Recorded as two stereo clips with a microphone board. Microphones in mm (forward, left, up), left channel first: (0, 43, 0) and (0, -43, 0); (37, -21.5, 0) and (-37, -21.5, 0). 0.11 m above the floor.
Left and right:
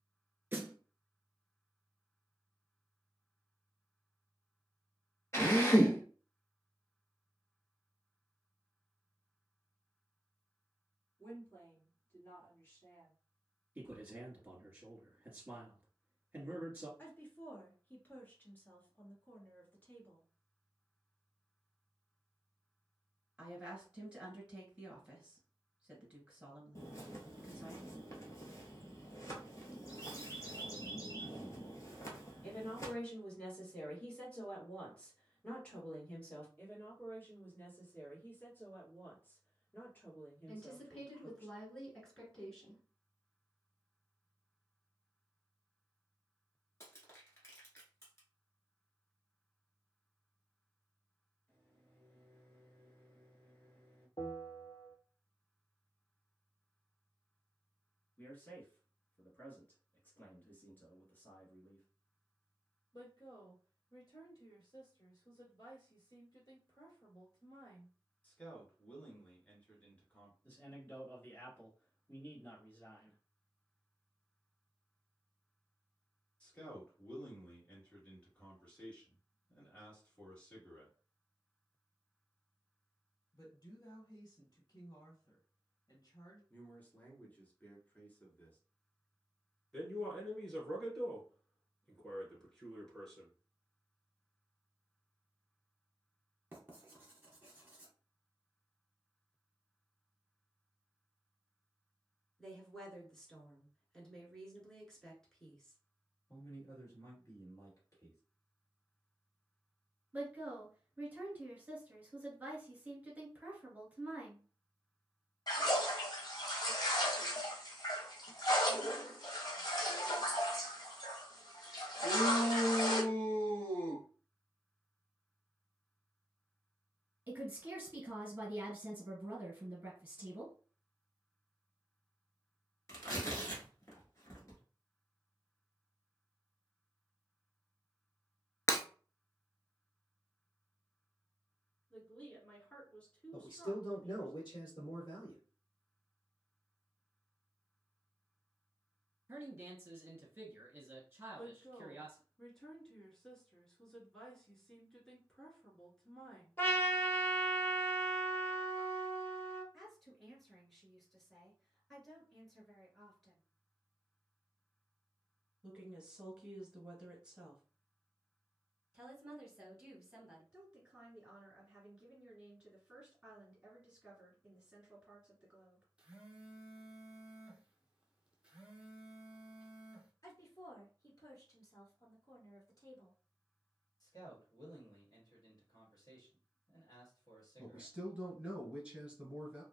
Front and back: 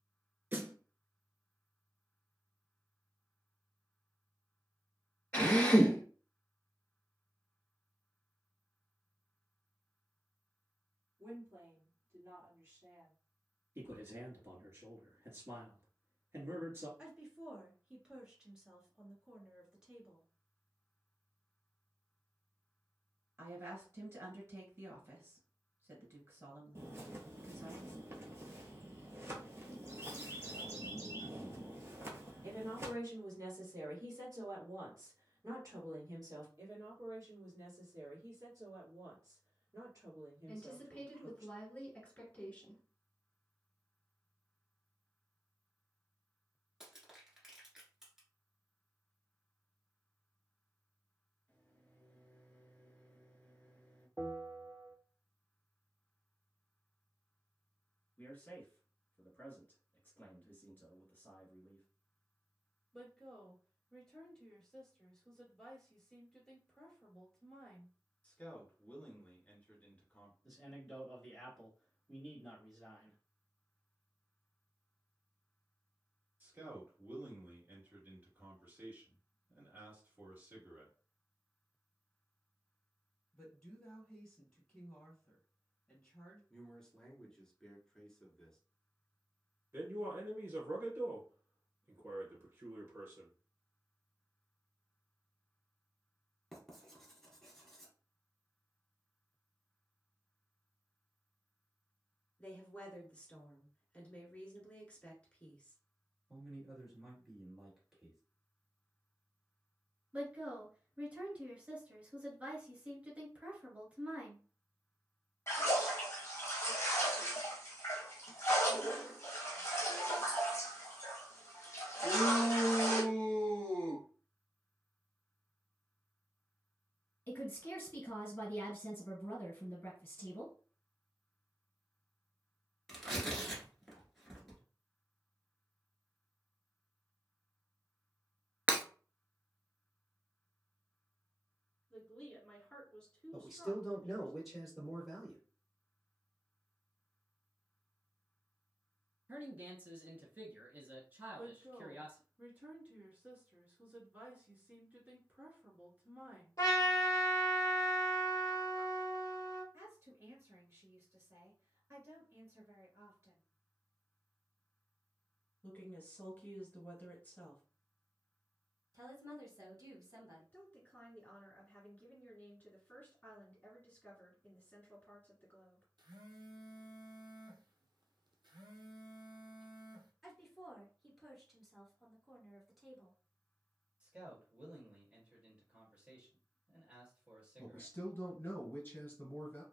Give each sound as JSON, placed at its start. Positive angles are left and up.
{"t": 0.5, "sound": "a snare drum", "azimuth_deg": -140, "distance_m": 0.6}
{"t": 5.3, "sound": "a drill", "azimuth_deg": 55, "distance_m": 1.3}
{"t": 11.2, "sound": "a woman speaking", "azimuth_deg": 145, "distance_m": 2.0}
{"t": 13.8, "sound": "a man speaking", "azimuth_deg": -155, "distance_m": 1.9}
{"t": 17.0, "sound": "a woman speaking", "azimuth_deg": 120, "distance_m": 1.3}
{"t": 23.4, "sound": "a woman speaking", "azimuth_deg": -160, "distance_m": 1.4}
{"t": 26.8, "sound": "a bird", "azimuth_deg": 135, "distance_m": 0.8}
{"t": 32.4, "sound": "a woman speaking", "azimuth_deg": 160, "distance_m": 2.0}
{"t": 36.6, "sound": "a woman speaking", "azimuth_deg": 150, "distance_m": 1.9}
{"t": 40.5, "sound": "a woman speaking", "azimuth_deg": 25, "distance_m": 1.6}
{"t": 46.8, "sound": "crushing", "azimuth_deg": 100, "distance_m": 1.1}
{"t": 51.5, "sound": "a microwave", "azimuth_deg": 50, "distance_m": 1.2}
{"t": 54.2, "sound": "a bell", "azimuth_deg": 105, "distance_m": 1.0}
{"t": 58.2, "sound": "a man speaking", "azimuth_deg": 40, "distance_m": 1.5}
{"t": 62.9, "sound": "a woman speaking", "azimuth_deg": 80, "distance_m": 1.5}
{"t": 68.2, "sound": "a man speaking", "azimuth_deg": 40, "distance_m": 1.3}
{"t": 70.4, "sound": "a man speaking", "azimuth_deg": 90, "distance_m": 1.6}
{"t": 76.4, "sound": "a man speaking", "azimuth_deg": 150, "distance_m": 1.9}
{"t": 83.3, "sound": "a woman speaking", "azimuth_deg": 80, "distance_m": 1.7}
{"t": 86.5, "sound": "a man speaking", "azimuth_deg": 65, "distance_m": 1.1}
{"t": 89.7, "sound": "a man speaking", "azimuth_deg": 170, "distance_m": 1.4}
{"t": 96.5, "sound": "writing", "azimuth_deg": -75, "distance_m": 1.2}
{"t": 102.4, "sound": "a woman speaking", "azimuth_deg": 20, "distance_m": 1.1}
{"t": 106.3, "sound": "a man speaking", "azimuth_deg": 100, "distance_m": 1.9}
{"t": 110.1, "sound": "a woman speaking", "azimuth_deg": -135, "distance_m": 1.1}
{"t": 115.5, "sound": "a splash", "azimuth_deg": 50, "distance_m": 1.0}
{"t": 122.0, "sound": "a shout", "azimuth_deg": 55, "distance_m": 1.3}
{"t": 127.3, "sound": "a woman speaking", "azimuth_deg": -35, "distance_m": 1.4}
{"t": 132.9, "sound": "tearing paper", "azimuth_deg": 85, "distance_m": 1.2}
{"t": 138.7, "sound": "breaking glass", "azimuth_deg": 120, "distance_m": 0.5}
{"t": 141.9, "sound": "a woman speaking", "azimuth_deg": 45, "distance_m": 1.1}
{"t": 143.3, "sound": "a man speaking", "azimuth_deg": 95, "distance_m": 1.6}
{"t": 149.3, "sound": "a man speaking", "azimuth_deg": -135, "distance_m": 1.4}
{"t": 151.4, "sound": "a woman speaking", "azimuth_deg": 165, "distance_m": 1.1}
{"t": 156.6, "sound": "a trumpet", "azimuth_deg": 35, "distance_m": 0.8}
{"t": 159.7, "sound": "a woman speaking", "azimuth_deg": 175, "distance_m": 1.8}
{"t": 165.6, "sound": "a woman speaking", "azimuth_deg": -30, "distance_m": 1.3}
{"t": 168.9, "sound": "a woman speaking", "azimuth_deg": -165, "distance_m": 1.8}
{"t": 170.5, "sound": "a woman speaking", "azimuth_deg": -30, "distance_m": 1.8}
{"t": 176.0, "sound": "a phone buzzing", "azimuth_deg": -170, "distance_m": 0.7}
{"t": 180.2, "sound": "a woman speaking", "azimuth_deg": 90, "distance_m": 1.5}
{"t": 184.0, "sound": "a man speaking", "azimuth_deg": 115, "distance_m": 1.7}
{"t": 187.6, "sound": "a man speaking", "azimuth_deg": -25, "distance_m": 1.3}